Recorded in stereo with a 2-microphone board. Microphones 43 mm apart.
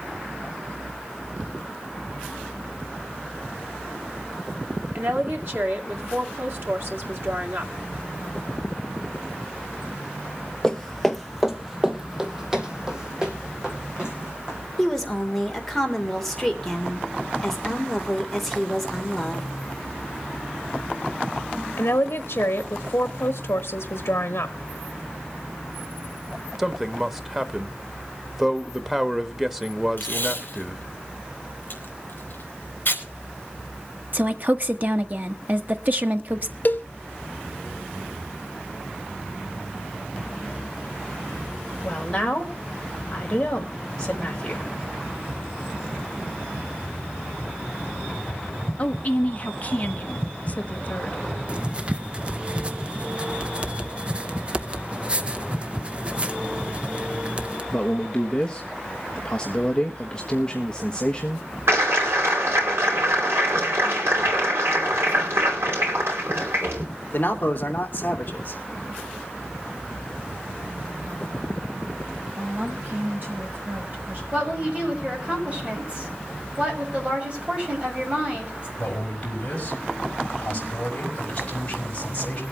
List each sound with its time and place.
5.0 s a woman speaking: 60° right (ahead or behind), 2 m
10.6 s footsteps: 15° left (ahead or behind), 1.0 m; by 14.6 s 20° right (ahead or behind), 4 m
14.8 s a woman speaking: 5° left (ahead or behind), 3 m
21.8 s a woman speaking: 75° left (ahead or behind), 1.1 m
26.6 s a man speaking: 10° right (ahead or behind), 1.0 m
30.0 s tape being pulled: 45° left (ahead or behind), 3.5 m
34.1 s a woman speaking: 45° right (ahead or behind), 1.2 m
36.6 s a cowbell: 50° left (ahead or behind), 0.8 m
41.8 s a woman speaking: 20° left (ahead or behind), 4 m
48.8 s a woman speaking: 35° left (ahead or behind), 1.0 m
51.5 s writing: 25° right (ahead or behind), 0.8 m
57.7 s a man speaking: 20° left (ahead or behind), 1.3 m
61.7 s a clap: 75° right (ahead or behind), 4.5 m
67.1 s a man speaking: 45° left (ahead or behind), 3 m
72.4 s a woman speaking: 50° right (ahead or behind), 6 m
74.3 s a woman speaking: 25° right (ahead or behind), 6 m
78.8 s a man speaking: 35° left (ahead or behind), 5 m